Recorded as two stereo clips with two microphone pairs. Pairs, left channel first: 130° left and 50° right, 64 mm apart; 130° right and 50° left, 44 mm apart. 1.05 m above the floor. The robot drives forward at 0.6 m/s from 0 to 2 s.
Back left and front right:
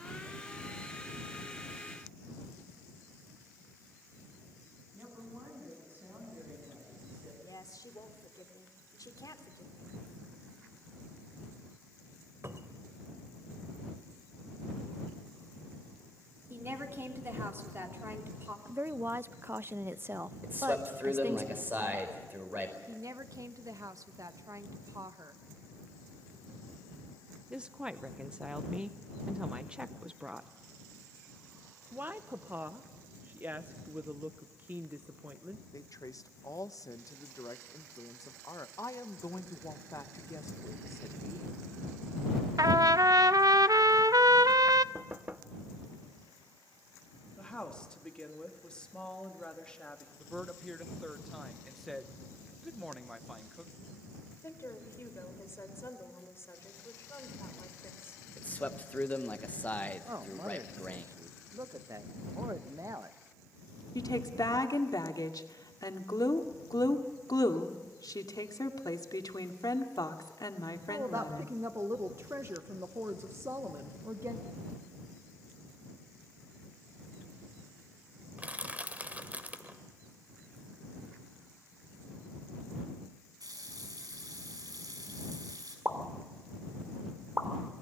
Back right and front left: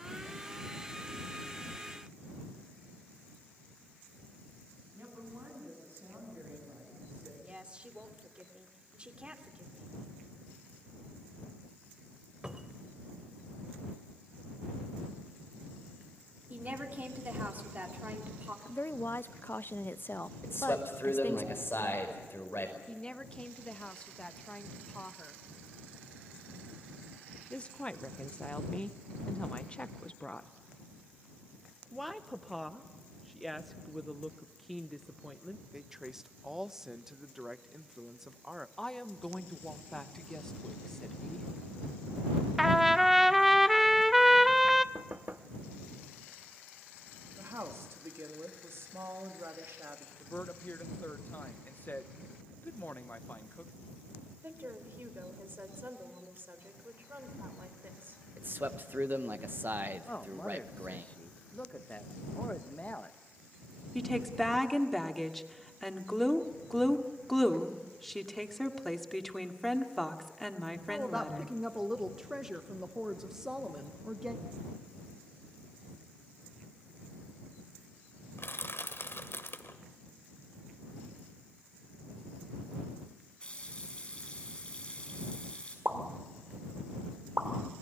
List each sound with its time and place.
4.9 s a woman speaking: 10° left, 9.5 m
7.4 s a woman speaking: 115° left, 2.5 m
12.4 s a cupboard door: 15° right, 1.3 m
16.5 s a woman speaking: straight ahead, 3.5 m
18.6 s a woman speaking: 100° right, 0.6 m
20.4 s a man speaking: 105° right, 5 m
22.9 s a woman speaking: 65° right, 1.1 m
27.5 s a woman speaking: 100° right, 0.6 m
31.9 s a woman speaking: 45° right, 0.7 m
35.7 s a man speaking: 130° left, 0.8 m
38.8 s a woman speaking: 155° left, 1.2 m
42.6 s a trumpet: 35° right, 0.6 m
45.0 s knocking: 10° left, 0.8 m
47.4 s a woman speaking: 55° left, 2.5 m
50.2 s a man speaking: 135° right, 1.0 m
54.4 s a woman speaking: 85° left, 3.5 m
58.4 s a man speaking: 70° left, 1.0 m
60.0 s a man speaking: 80° right, 1.0 m
64.0 s a woman speaking: 140° left, 2 m
70.9 s a woman speaking: 25° right, 1.0 m
78.4 s crushing: 110° right, 1.8 m
83.4 s a running tap: 65° right, 5.5 m
85.8 s a pop: 10° left, 2.5 m